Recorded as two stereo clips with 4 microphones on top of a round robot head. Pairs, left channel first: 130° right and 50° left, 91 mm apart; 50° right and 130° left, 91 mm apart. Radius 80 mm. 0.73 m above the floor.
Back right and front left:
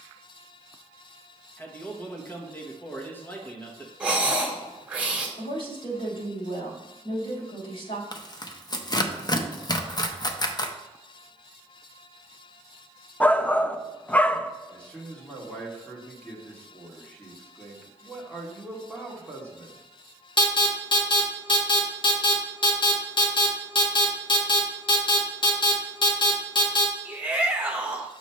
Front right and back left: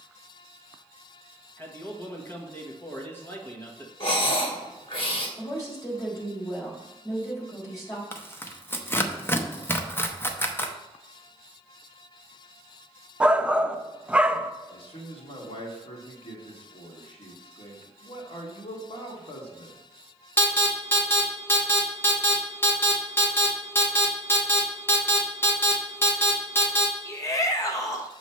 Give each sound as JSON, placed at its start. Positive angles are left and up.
{"t": 1.6, "sound": "a man speaking", "azimuth_deg": -85, "distance_m": 1.2}
{"t": 4.0, "sound": "breathing", "azimuth_deg": -30, "distance_m": 1.8}
{"t": 5.4, "sound": "a woman speaking", "azimuth_deg": -110, "distance_m": 3.5}
{"t": 8.1, "sound": "tearing paper", "azimuth_deg": -110, "distance_m": 0.9}
{"t": 13.2, "sound": "a shout", "azimuth_deg": -175, "distance_m": 0.5}
{"t": 14.7, "sound": "a man speaking", "azimuth_deg": -55, "distance_m": 1.6}
{"t": 20.4, "sound": "an alarm", "azimuth_deg": -115, "distance_m": 1.7}
{"t": 27.1, "sound": "a shout", "azimuth_deg": -20, "distance_m": 0.7}